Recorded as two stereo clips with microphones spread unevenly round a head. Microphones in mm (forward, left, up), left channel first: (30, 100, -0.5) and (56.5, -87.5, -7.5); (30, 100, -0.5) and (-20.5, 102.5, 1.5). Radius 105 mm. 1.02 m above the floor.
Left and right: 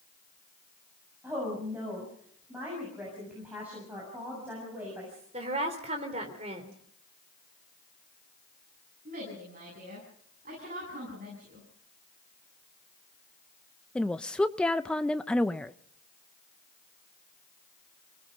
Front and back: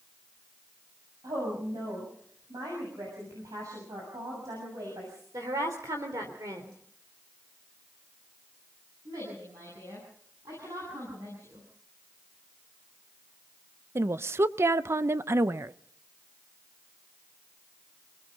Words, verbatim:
Oh, no. My regrets and compassion are all done away by... The harassed commandant grinned. Millie, my dear, I cannot compliment you. Then we'll swoop down upon them unawares.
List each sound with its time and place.
1.2 s a woman speaking: 165° right, 7 m
5.3 s a woman speaking: 145° right, 3.5 m
9.1 s a woman speaking: 135° right, 8.5 m
13.9 s a woman speaking: 175° right, 0.6 m